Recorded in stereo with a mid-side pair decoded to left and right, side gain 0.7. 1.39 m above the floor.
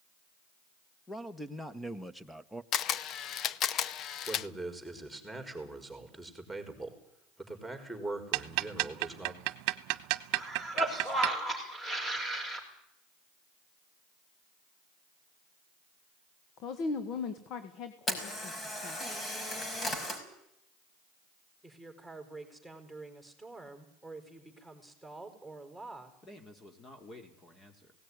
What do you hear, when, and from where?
1.1 s a man speaking: 10° left, 1.9 m; by 2.6 s 5° right, 0.9 m
2.7 s a camera shutter: 45° left, 0.7 m
4.3 s a man speaking: straight ahead, 5 m
8.3 s ticking: 70° right, 1.1 m
10.3 s a cough: 25° left, 5 m
16.6 s a woman speaking: 50° left, 1.8 m
18.1 s a camera shutter: 30° left, 5.5 m
21.6 s a woman speaking: 5° left, 4.5 m
26.2 s a man speaking: 25° left, 3 m